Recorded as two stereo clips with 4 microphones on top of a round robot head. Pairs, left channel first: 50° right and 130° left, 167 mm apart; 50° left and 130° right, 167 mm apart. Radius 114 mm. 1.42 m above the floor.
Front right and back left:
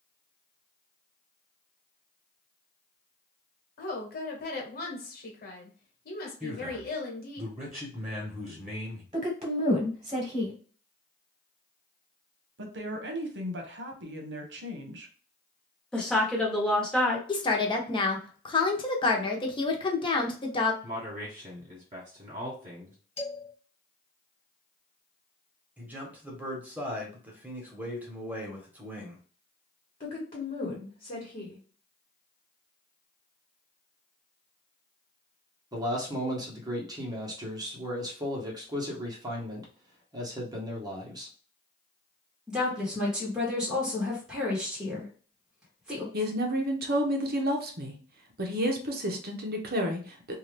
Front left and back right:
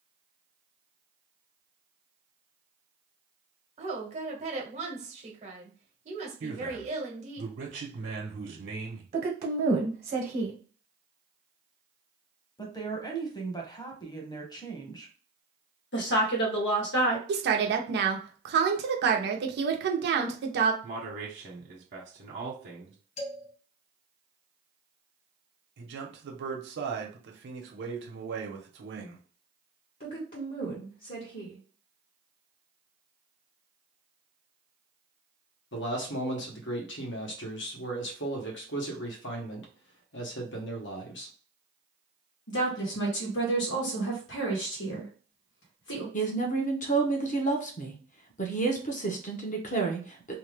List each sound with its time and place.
3.8 s a woman speaking: 80° right, 1.3 m
6.4 s a man speaking: 150° right, 1.0 m
9.1 s a woman speaking: 165° right, 1.2 m
12.6 s a woman speaking: 115° left, 0.9 m
15.9 s a woman speaking: 35° left, 1.1 m
17.3 s a woman speaking: 110° right, 0.8 m
20.8 s a man speaking: straight behind, 1.0 m
23.2 s a man speaking: 10° left, 1.6 m
25.8 s a man speaking: 150° right, 1.0 m
30.0 s a woman speaking: 5° left, 1.3 m
35.7 s a man speaking: 60° left, 1.0 m
42.5 s a woman speaking: 45° left, 1.1 m
46.1 s a woman speaking: 95° left, 0.7 m